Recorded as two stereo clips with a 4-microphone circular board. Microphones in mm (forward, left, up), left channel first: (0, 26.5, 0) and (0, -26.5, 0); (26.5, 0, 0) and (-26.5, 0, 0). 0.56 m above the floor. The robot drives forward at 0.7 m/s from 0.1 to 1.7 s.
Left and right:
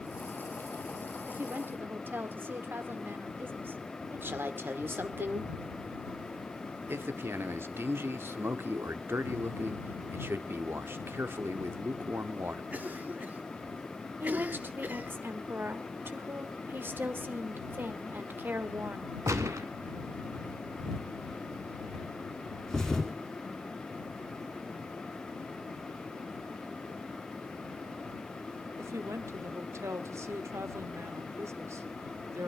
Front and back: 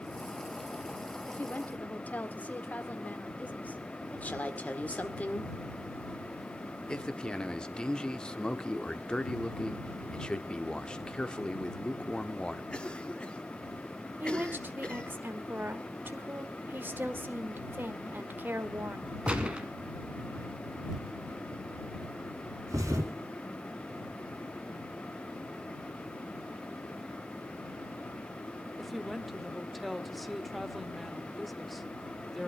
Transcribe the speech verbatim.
He went to the hotel to see a traveling man on business. But shall I tell you something? If the piano is dingy, smoky, or dirty looking, it should be washed carefully with lukewarm water. He went to the ex-emperor, to whom he still seemed thin and careworn. If he went to the hotel to see a traveling man on business, there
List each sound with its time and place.
1.3 s a woman speaking: 45° right, 1.6 m; by 3.8 s 55° right, 1.5 m
4.1 s a woman speaking: 55° right, 1.9 m
6.9 s a man speaking: 70° right, 1.2 m
12.7 s a cough: 60° right, 1.3 m
14.2 s a woman speaking: 135° right, 1.5 m
19.3 s a gunshot: 110° right, 1.7 m
22.7 s a thud: 175° left, 3 m
28.8 s a woman speaking: 90° right, 1.4 m